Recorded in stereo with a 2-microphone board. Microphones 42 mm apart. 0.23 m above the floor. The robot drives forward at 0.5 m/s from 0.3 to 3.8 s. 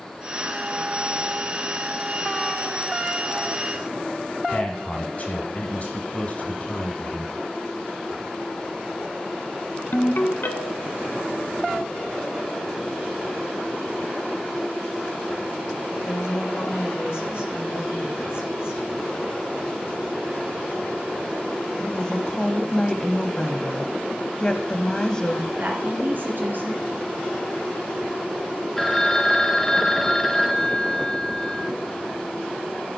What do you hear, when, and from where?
4.5 s a man speaking: 35° left (ahead or behind), 1.4 m
9.9 s a ringtone: 60° left (ahead or behind), 0.9 m
16.1 s a woman speaking: 75° left (ahead or behind), 4.5 m
21.8 s a woman speaking: 20° left (ahead or behind), 1.0 m
25.6 s a woman speaking: 50° right (ahead or behind), 3 m
28.8 s a phone ringing: 5° left (ahead or behind), 1.0 m